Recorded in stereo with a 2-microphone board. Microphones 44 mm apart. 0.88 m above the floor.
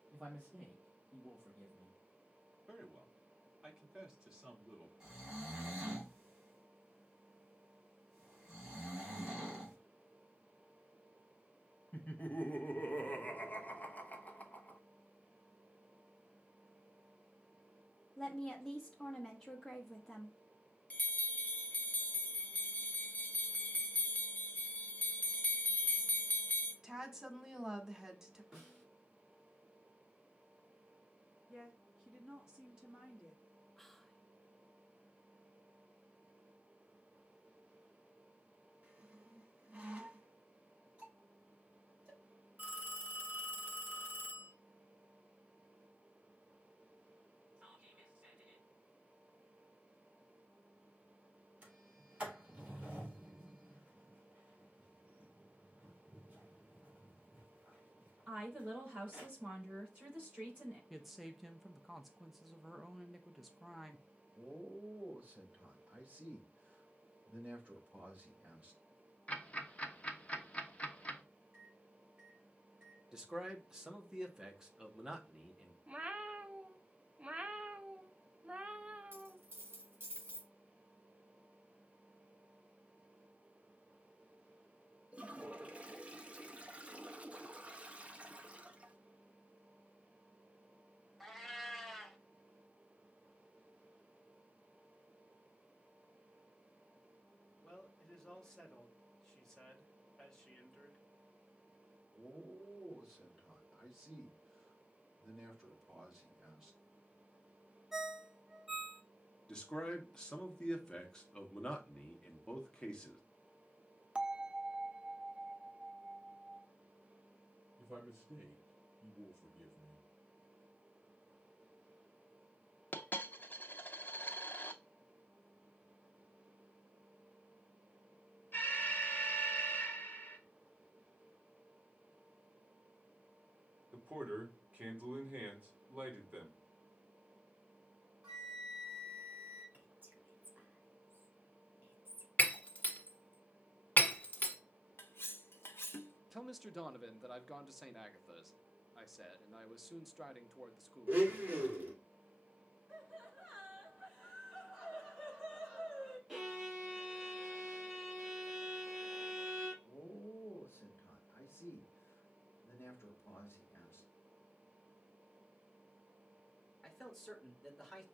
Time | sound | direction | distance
0.1 | a man speaking | 20° right (ahead or behind) | 1.3 m
2.7 | a man speaking | 20° right (ahead or behind) | 2 m
5.0 | snoring | 20° right (ahead or behind) | 4 m
11.9 | laughter | 35° left (ahead or behind) | 0.9 m
18.2 | a woman speaking | 5° left (ahead or behind) | 1.2 m
20.9 | a bell | 35° left (ahead or behind) | 0.8 m
26.8 | a woman speaking | 10° right (ahead or behind) | 1.2 m
28.5 | a snare drum | 15° right (ahead or behind) | 2.5 m
31.5 | a woman speaking | 20° right (ahead or behind) | 1.6 m
33.8 | whispering | 5° left (ahead or behind) | 0.5 m
38.8 | a squeak | 30° right (ahead or behind) | 1.0 m
41.0 | ticking | 30° right (ahead or behind) | 2.5 m
42.6 | a phone ringing | 40° right (ahead or behind) | 4 m
47.6 | whispering | 25° right (ahead or behind) | 0.7 m
51.6 | a sliding door | 35° right (ahead or behind) | 2.5 m
58.3 | a woman speaking | 30° right (ahead or behind) | 3.5 m
60.9 | a woman speaking | 5° right (ahead or behind) | 0.5 m
64.3 | a man speaking | 35° right (ahead or behind) | 2.5 m
69.3 | ticking | 30° left (ahead or behind) | 0.8 m
71.5 | a microwave | 25° right (ahead or behind) | 4 m
73.1 | a man speaking | 15° right (ahead or behind) | 1.1 m
75.9 | a cat meowing | 30° right (ahead or behind) | 0.5 m
79.1 | a dropped coin | 50° right (ahead or behind) | 2 m
85.1 | a toilet flushing | 30° right (ahead or behind) | 0.6 m
91.2 | a cat meowing | centre (ahead or behind) | 0.9 m
97.6 | a man speaking | 10° left (ahead or behind) | 1.5 m
102.1 | a man speaking | 15° right (ahead or behind) | 2.5 m
107.9 | a ringtone | 5° right (ahead or behind) | 0.5 m
109.5 | a man speaking | 15° left (ahead or behind) | 1.0 m
114.2 | a bell | 25° right (ahead or behind) | 0.5 m
117.8 | a man speaking | 45° right (ahead or behind) | 3.5 m
122.9 | a dropped coin | 45° left (ahead or behind) | 0.6 m
128.5 | an alarm | 45° left (ahead or behind) | 1.4 m
133.9 | a man speaking | 35° right (ahead or behind) | 1.7 m
138.2 | a flute | 25° right (ahead or behind) | 2.5 m
139.7 | whispering | 45° right (ahead or behind) | 2 m
142.4 | breaking glass | 35° left (ahead or behind) | 1.3 m
145.0 | cutlery clinking | 65° left (ahead or behind) | 0.6 m
146.3 | a man speaking | 5° right (ahead or behind) | 0.6 m
151.1 | a blender | 45° right (ahead or behind) | 1.4 m
152.9 | laughter | 15° right (ahead or behind) | 3 m
156.3 | a violin | 10° right (ahead or behind) | 1.7 m
159.8 | a man speaking | 65° left (ahead or behind) | 1.2 m
166.8 | a man speaking | centre (ahead or behind) | 1.8 m